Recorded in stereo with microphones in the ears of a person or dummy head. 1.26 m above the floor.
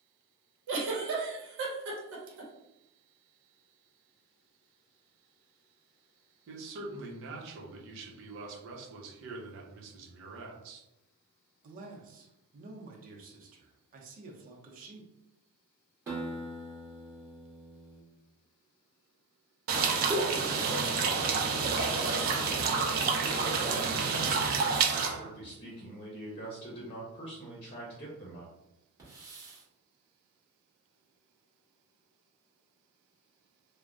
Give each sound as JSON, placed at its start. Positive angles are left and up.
{"t": 0.7, "sound": "a giggle", "side_deg": -65, "distance_m": 0.9}
{"t": 6.5, "sound": "a man speaking", "side_deg": -65, "distance_m": 0.9}
{"t": 11.6, "sound": "a man speaking", "side_deg": -40, "distance_m": 0.7}
{"t": 16.1, "sound": "a guitar", "side_deg": -20, "distance_m": 1.7}
{"t": 19.7, "sound": "a bird", "side_deg": -40, "distance_m": 0.7}
{"t": 25.2, "sound": "a man speaking", "side_deg": 30, "distance_m": 0.8}
{"t": 29.0, "sound": "a hiss", "side_deg": -15, "distance_m": 1.7}